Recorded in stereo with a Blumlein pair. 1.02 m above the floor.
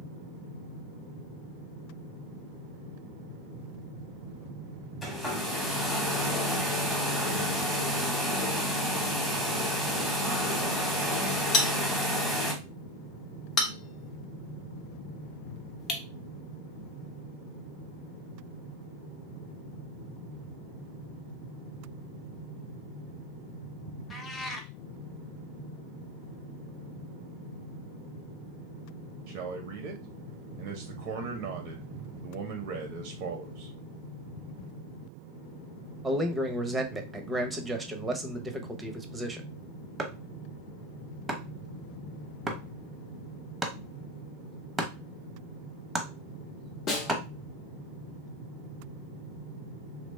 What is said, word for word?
Shall I read it? And as the coroner nodded, the woman read as follows. A lingering resentment at Graham's suggestion lessened the difficulty of his position.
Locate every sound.
5.0 s a hair dryer: 5° left, 1.0 m
11.5 s a bell: 30° left, 0.9 m
24.1 s a cat meowing: 20° left, 0.6 m
29.3 s a man speaking: 45° right, 0.6 m
36.0 s a man speaking: 10° right, 0.7 m
40.0 s chopping: 10° right, 0.8 m
46.9 s a snare drum: 25° left, 0.9 m